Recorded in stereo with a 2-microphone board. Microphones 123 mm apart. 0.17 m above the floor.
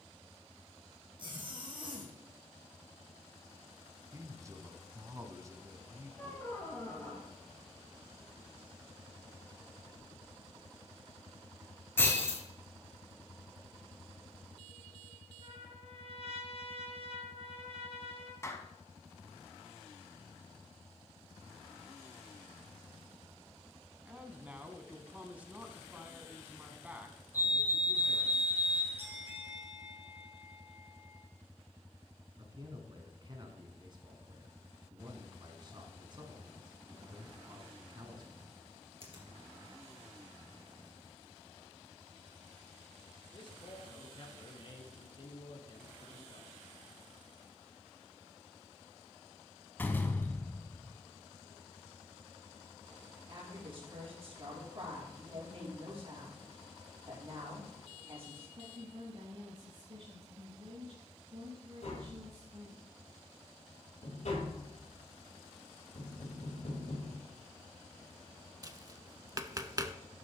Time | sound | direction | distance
1.2 | a zipper | 40° right (ahead or behind) | 2.5 m
4.1 | a man speaking | 25° right (ahead or behind) | 1.1 m
6.1 | a squeak | 20° left (ahead or behind) | 2 m
12.0 | breaking glass | 20° left (ahead or behind) | 2.5 m
15.4 | a trumpet | 55° right (ahead or behind) | 1.5 m
18.4 | a clap | 25° left (ahead or behind) | 1.1 m
24.1 | a man speaking | 15° right (ahead or behind) | 1.1 m
27.3 | a fire alarm | 15° right (ahead or behind) | 2.0 m
29.0 | a bell | 55° right (ahead or behind) | 3.5 m
32.4 | a man speaking | 40° right (ahead or behind) | 1.4 m
39.0 | a finger snap | 50° right (ahead or behind) | 2.5 m
43.3 | a man speaking | 45° left (ahead or behind) | 1.6 m
49.8 | a door slam | 15° left (ahead or behind) | 0.8 m
53.3 | a woman speaking | 50° right (ahead or behind) | 5 m
58.6 | a woman speaking | 50° right (ahead or behind) | 2 m
61.8 | tapping | 70° left (ahead or behind) | 5 m
68.6 | tapping | 30° right (ahead or behind) | 0.6 m